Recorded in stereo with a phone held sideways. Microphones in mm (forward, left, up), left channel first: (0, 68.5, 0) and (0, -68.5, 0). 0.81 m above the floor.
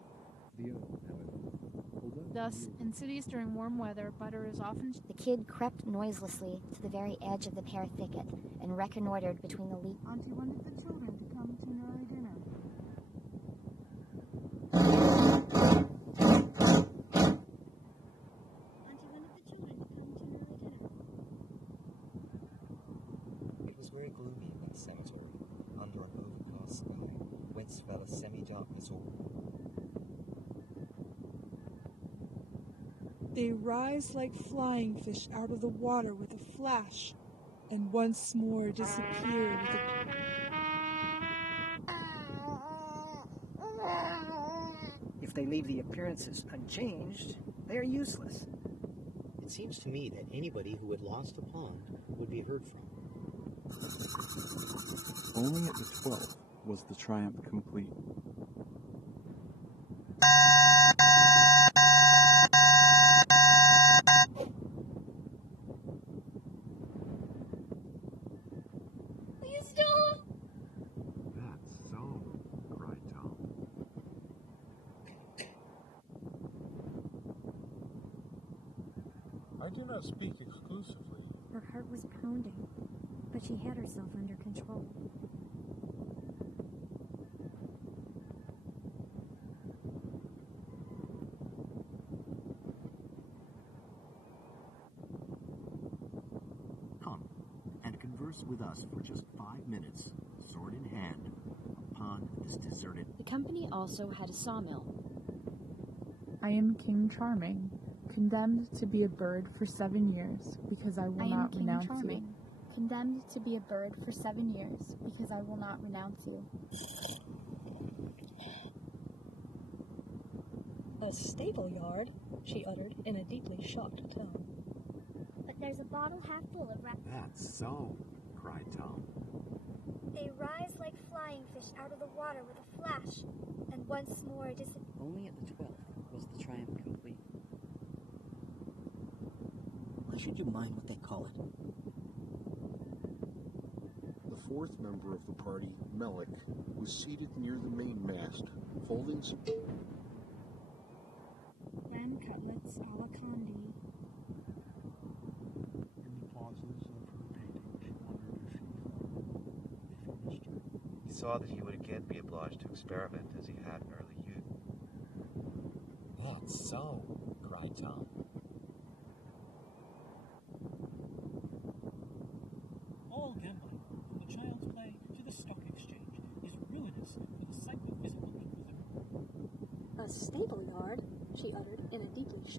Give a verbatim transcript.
Thus, in cities during warm weather, butter is often... The kid crept noiselessly to the very edge of the pear thicket and reconnoitered between the leaves. Auntie wanted the children to come to an early dinner. Auntie wanted the children to come to an early dinner. It was very gloomy in that cemetery, under an overcast sky, whence fell a semi-darkness all. They rise like flying fish out of the water with a flash, and once more disappear with a... If they leave the appearances unchanged, they are useless. It seems to me that anybody who had lost a pond would be heard from. Only at the twelfth was the triumph complete. I do not speak exclusively. Her heart was pounding, but she had herself under control. Come and converse with us for just five minutes, sword in hand, upon this deserted... The company also had a sawmill. I am King Charming, condemned to be a bird for seven years because I will I not King renounce Charming, you. Condemned to be a bird for seven years because I will not renounce you. A stable yard, she uttered in a deeply shocked tone. But there's a bottle half full of rap. That's so, cried Tom. They rise like flying fish out of the water with a flash, and once more disappear. Only at the twelfth was the triumph complete. Why should you mind what they call it? The fourth member of the party, Melik, was seated near the mainmast, folding some... Lamb cutlets a la Condi. In the pauses of her painting, she wondered if she thought they finished her. He saw that he would again be obliged to experiment as he had in early youth. That's so, cried Tom. All gambling, from the child's play to the stock exchange, is ruinous for the psychophysical equilibrium. A stable yard, she uttered in a deeply shocked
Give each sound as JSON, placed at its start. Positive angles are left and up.
{"t": 0.5, "sound": "a man speaking", "side_deg": -10}
{"t": 2.3, "sound": "a woman speaking", "side_deg": 0}
{"t": 5.1, "sound": "a woman speaking", "side_deg": -5}
{"t": 10.1, "sound": "a woman speaking", "side_deg": -20}
{"t": 14.7, "sound": "a drill", "side_deg": -25}
{"t": 18.8, "sound": "a woman speaking", "side_deg": 60}
{"t": 23.7, "sound": "a man speaking", "side_deg": -60}
{"t": 33.4, "sound": "a woman speaking", "side_deg": -55}
{"t": 38.8, "sound": "a trumpet", "side_deg": -65}
{"t": 41.9, "sound": "a baby crying", "side_deg": -20}
{"t": 45.2, "sound": "a man speaking", "side_deg": 15}
{"t": 49.4, "sound": "a man speaking", "side_deg": -75}
{"t": 53.7, "sound": "cutlery clinking", "side_deg": -25}
{"t": 55.3, "sound": "a man speaking", "side_deg": 15}
{"t": 60.2, "sound": "an alarm", "side_deg": 25}
{"t": 64.3, "sound": "a whoosh", "side_deg": -50}
{"t": 69.4, "sound": "crying", "side_deg": 65}
{"t": 71.3, "sound": "a man speaking", "side_deg": 10}
{"t": 75.1, "sound": "a door slam", "side_deg": 65}
{"t": 79.6, "sound": "a man speaking", "side_deg": 40}
{"t": 81.5, "sound": "a woman speaking", "side_deg": -15}
{"t": 97.0, "sound": "a man speaking", "side_deg": 15}
{"t": 103.2, "sound": "a woman speaking", "side_deg": -40}
{"t": 106.4, "sound": "a woman speaking", "side_deg": -25}
{"t": 111.2, "sound": "a woman speaking", "side_deg": -30}
{"t": 116.7, "sound": "a gasp", "side_deg": 60}
{"t": 121.0, "sound": "a woman speaking", "side_deg": 55}
{"t": 125.5, "sound": "a woman speaking", "side_deg": -55}
{"t": 127.0, "sound": "a man speaking", "side_deg": 20}
{"t": 130.2, "sound": "a woman speaking", "side_deg": 10}
{"t": 135.0, "sound": "a man speaking", "side_deg": 5}
{"t": 140.1, "sound": "a man speaking", "side_deg": -35}
{"t": 144.3, "sound": "a man speaking", "side_deg": -35}
{"t": 149.5, "sound": "a cowbell", "side_deg": -5}
{"t": 151.9, "sound": "a woman speaking", "side_deg": -75}
{"t": 156.0, "sound": "a man speaking", "side_deg": 0}
{"t": 161.1, "sound": "a man speaking", "side_deg": -5}
{"t": 166.2, "sound": "a man speaking", "side_deg": 45}
{"t": 173.1, "sound": "a man speaking", "side_deg": 70}
{"t": 180.0, "sound": "a woman speaking", "side_deg": 30}